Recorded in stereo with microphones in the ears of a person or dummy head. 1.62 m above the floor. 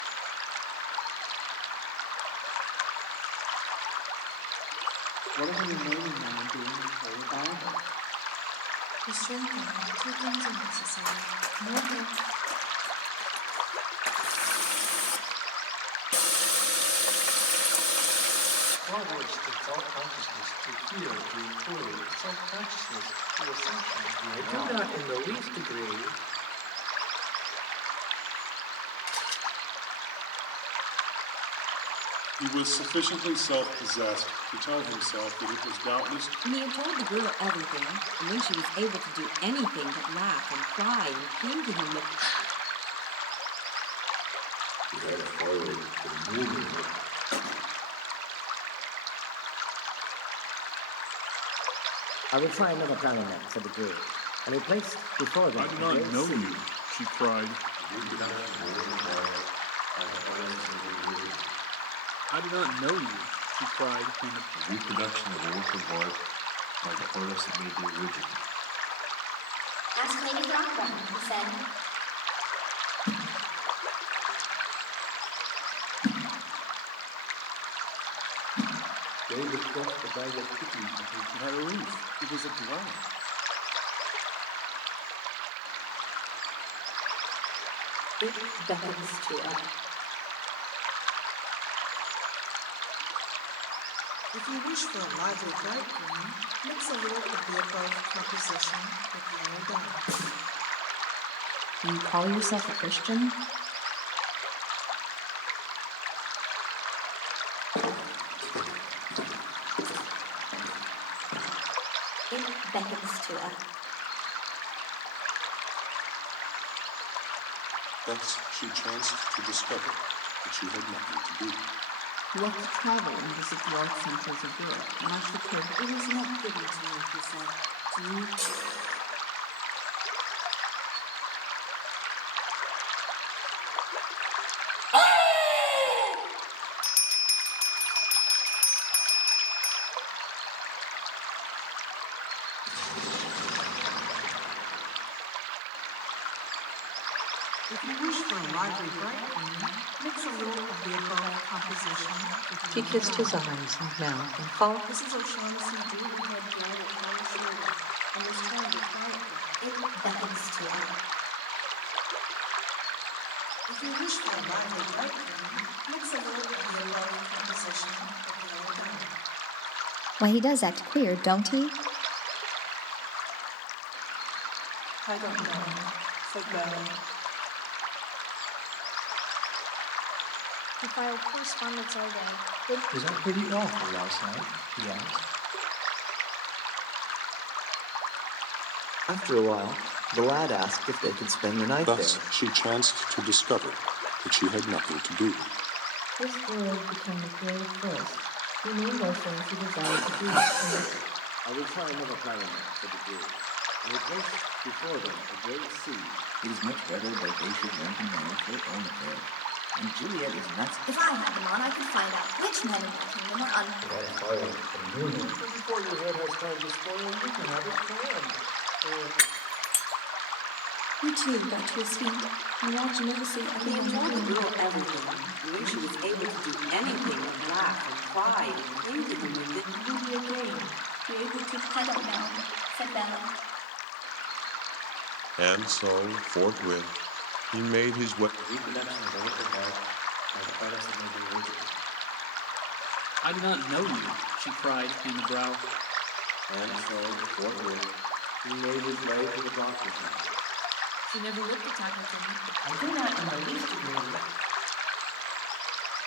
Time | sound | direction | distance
5.4 | a woman speaking | 25° left (ahead or behind) | 2.5 m
9.1 | a woman speaking | 60° left (ahead or behind) | 4.5 m
11.1 | running footsteps | 20° left (ahead or behind) | 4.5 m
14.2 | a running tap | 40° left (ahead or behind) | 1.8 m
18.9 | a man speaking | 5° left (ahead or behind) | 4.5 m
24.3 | a man speaking | 5° right (ahead or behind) | 4.5 m
29.1 | a camera shutter | 65° left (ahead or behind) | 3.5 m
32.4 | a man speaking | 45° left (ahead or behind) | 2.5 m
36.4 | a woman speaking | 25° right (ahead or behind) | 1.3 m
42.2 | a gasp | 80° left | 1.5 m
44.9 | a man speaking | 40° left (ahead or behind) | 4.5 m
47.3 | a drawer | 40° left (ahead or behind) | 4.5 m
52.3 | a man speaking | 65° left (ahead or behind) | 0.9 m
55.6 | a man speaking | 50° left (ahead or behind) | 0.8 m
57.8 | a man speaking | 60° left (ahead or behind) | 8.5 m
62.3 | a man speaking | 55° right (ahead or behind) | 0.5 m
64.5 | a man speaking | 15° right (ahead or behind) | 1.7 m
70.0 | a woman speaking | 35° left (ahead or behind) | 9.5 m
73.1 | a whoosh | 50° left (ahead or behind) | 3.5 m
79.3 | a man speaking | 15° left (ahead or behind) | 2.5 m
81.3 | a man speaking | 25° left (ahead or behind) | 1.0 m
88.2 | a woman speaking | 30° left (ahead or behind) | 4.5 m
94.3 | a woman speaking | 75° left (ahead or behind) | 4 m
100.1 | a snare drum | 75° left (ahead or behind) | 6.5 m
101.8 | a woman speaking | 20° right (ahead or behind) | 1.5 m
107.8 | footsteps | 60° left (ahead or behind) | 3.5 m
112.3 | a woman speaking | 20° left (ahead or behind) | 3.5 m
118.1 | a man speaking | 45° left (ahead or behind) | 3 m
122.3 | a woman speaking | 85° left | 1.3 m
125.8 | a woman speaking | 20° left (ahead or behind) | 2 m
128.4 | a chime | centre (ahead or behind) | 1.9 m
134.9 | a scream | 5° left (ahead or behind) | 3 m
136.8 | a bell | 25° left (ahead or behind) | 0.6 m
142.7 | an explosion | 55° left (ahead or behind) | 4.5 m
147.7 | a woman speaking | 5° left (ahead or behind) | 6.5 m
152.7 | a woman speaking | 5° right (ahead or behind) | 1.2 m
154.9 | a woman speaking | 50° left (ahead or behind) | 4 m
159.6 | a woman speaking | 85° left | 8.5 m
163.7 | a woman speaking | 60° left (ahead or behind) | 7.5 m
170.2 | a woman speaking | 25° left (ahead or behind) | 0.6 m
175.0 | a woman speaking | 35° left (ahead or behind) | 8 m
180.8 | a woman speaking | 55° left (ahead or behind) | 1.4 m
182.9 | a man speaking | centre (ahead or behind) | 2 m
189.1 | a man speaking | 15° right (ahead or behind) | 0.8 m
191.9 | a man speaking | 20° right (ahead or behind) | 0.6 m
196.2 | a woman speaking | 5° right (ahead or behind) | 1.7 m
199.8 | a zipper | 10° left (ahead or behind) | 5 m
201.4 | a man speaking | 65° left (ahead or behind) | 2 m
206.4 | a man speaking | 25° right (ahead or behind) | 1.3 m
210.9 | a woman speaking | 85° left | 3.5 m
213.8 | a man speaking | 20° left (ahead or behind) | 8 m
215.4 | a man speaking | 10° left (ahead or behind) | 2.5 m
219.2 | breaking glass | 45° left (ahead or behind) | 1.5 m
221.0 | a woman speaking | 50° left (ahead or behind) | 3 m
223.6 | a woman speaking | 50° left (ahead or behind) | 8.5 m
229.7 | a woman speaking | 50° left (ahead or behind) | 5.5 m
231.7 | a woman speaking | 30° left (ahead or behind) | 8 m
235.4 | a man speaking | 70° right (ahead or behind) | 0.6 m
238.4 | a man speaking | 50° left (ahead or behind) | 3.5 m
243.2 | a man speaking | 55° left (ahead or behind) | 1.8 m
246.5 | a man speaking | 85° left | 3.5 m
251.1 | a woman speaking | 70° left (ahead or behind) | 3 m
252.6 | a man speaking | 10° left (ahead or behind) | 7.5 m